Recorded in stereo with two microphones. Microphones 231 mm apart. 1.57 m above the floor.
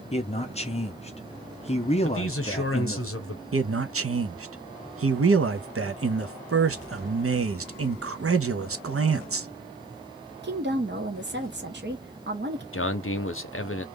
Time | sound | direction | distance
0.1 | a man speaking | 30° left (ahead or behind) | 0.5 m
2.0 | a man speaking | 70° left (ahead or behind) | 0.8 m
3.5 | a man speaking | 75° right (ahead or behind) | 0.6 m
10.4 | a woman speaking | 50° right (ahead or behind) | 0.8 m
12.7 | a man speaking | 65° left (ahead or behind) | 0.6 m